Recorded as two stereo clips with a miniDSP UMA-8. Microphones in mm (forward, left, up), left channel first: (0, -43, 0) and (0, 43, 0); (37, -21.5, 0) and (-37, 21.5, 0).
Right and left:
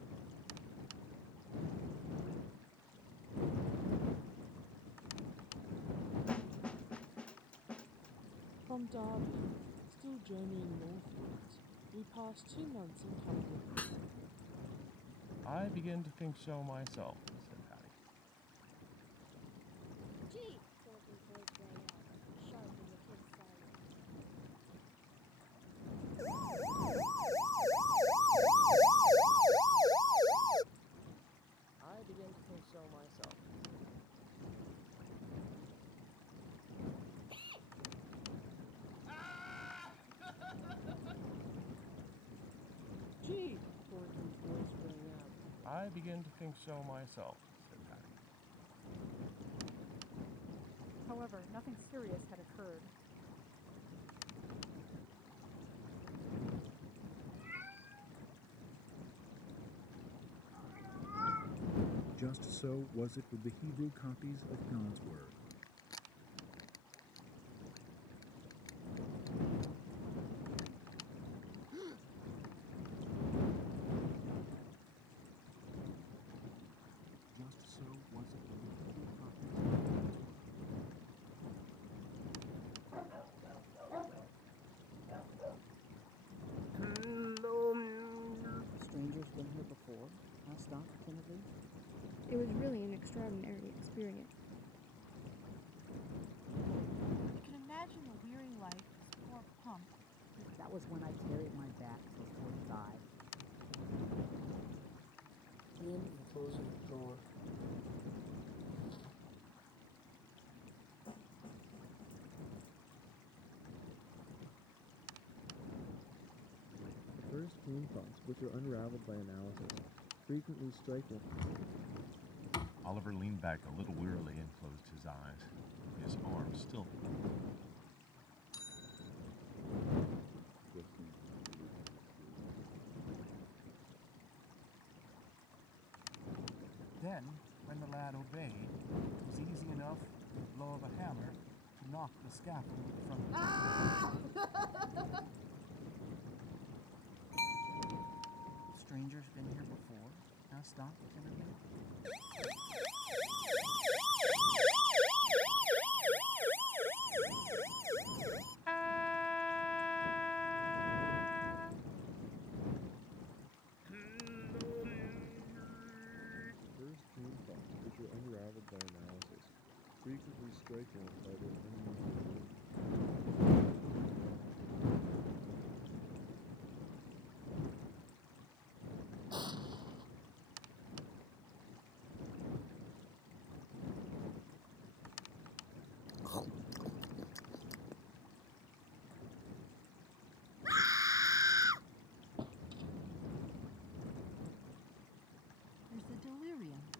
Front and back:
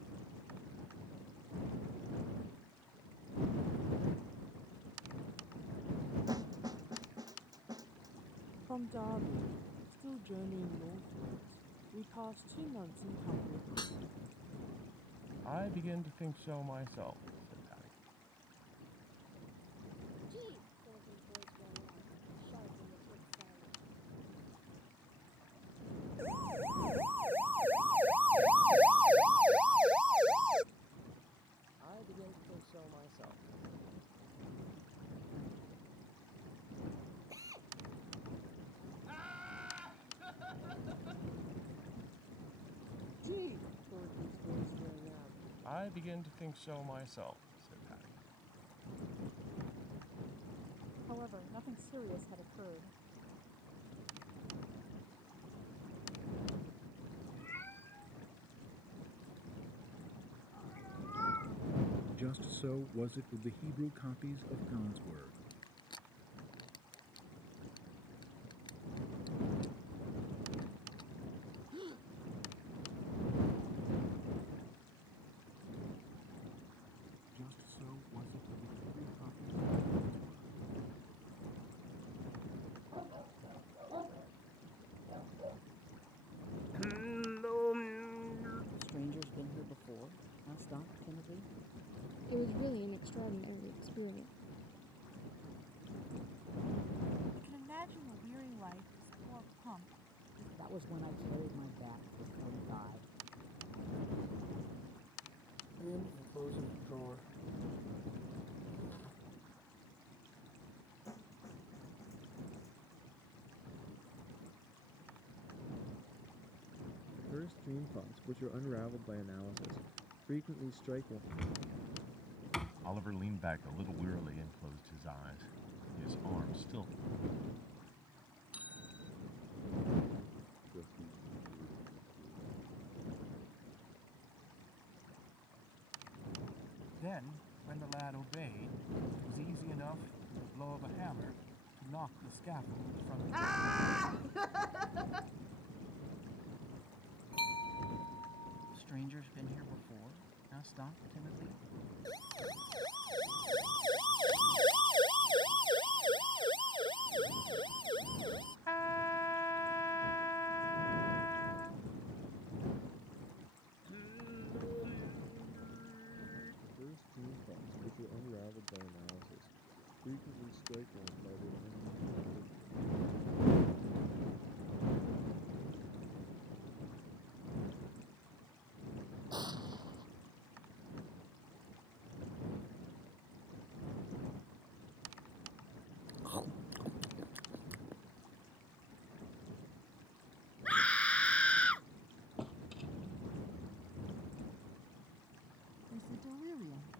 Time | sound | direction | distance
6.3 | a snare drum | 170° right | ?
8.7 | a woman speaking | 85° left | ?
13.7 | a whoosh | 20° right | ?
15.4 | a woman speaking | 170° right | ?
20.3 | a woman speaking | 175° right | ?
26.2 | a siren | 145° right | ?
31.8 | a woman speaking | 175° right | ?
37.3 | a drill | 105° left | ?
39.1 | laughter | 165° right | ?
43.2 | a woman speaking | 155° right | ?
45.6 | a woman speaking | 75° left | ?
51.1 | a woman speaking | 160° left | ?
57.3 | a cat meowing | 25° left | ?
62.1 | a man speaking | 145° right | ?
65.5 | crushing | 50° right | ?
71.7 | a gasp | 130° left | ?
77.3 | a man speaking | 95° left | ?
82.9 | a dog barking | 160° left | ?
86.7 | singing | 55° left | ?
88.7 | a man speaking | 35° left | ?
92.3 | a woman speaking | 30° right | ?
97.3 | a woman speaking | 160° right | ?
100.6 | a man speaking | 145° left | ?
105.8 | a drawer | 100° right | ?
111.0 | a snare drum | 80° right | ?
117.2 | a man speaking | 120° right | ?
121.3 | a cupboard door | 115° right | ?
122.8 | a man speaking | 155° right | ?
128.5 | a bell | 135° right | ?
130.7 | a man speaking | 95° left | ?
137.0 | a man speaking | 80° right | ?
143.3 | laughter | 65° left | ?
147.3 | a bell | 35° right | ?
148.7 | a man speaking | 95° right | ?
152.1 | a siren | 10° left | ?
158.7 | a trumpet | 20° right | ?
163.8 | singing | 20° right | ?
166.6 | a man speaking | 5° left | ?
179.3 | an explosion | 115° left | ?
186.1 | chewing | 140° right | ?
190.7 | a scream | 45° left | ?
192.4 | a drawer | 60° left | ?
195.9 | a woman speaking | 165° left | ?